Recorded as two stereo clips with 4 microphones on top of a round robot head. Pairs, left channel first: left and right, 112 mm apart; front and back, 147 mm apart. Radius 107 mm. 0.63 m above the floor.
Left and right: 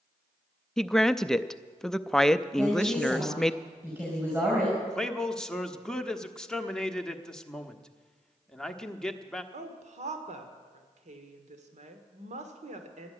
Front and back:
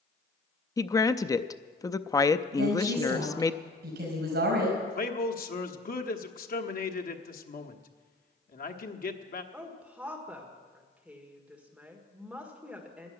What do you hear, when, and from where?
0.8 s a woman speaking: 10° left, 0.5 m
2.5 s a woman speaking: 165° right, 5 m
4.8 s a man speaking: 5° left, 1.2 m
9.5 s a woman speaking: 95° right, 1.5 m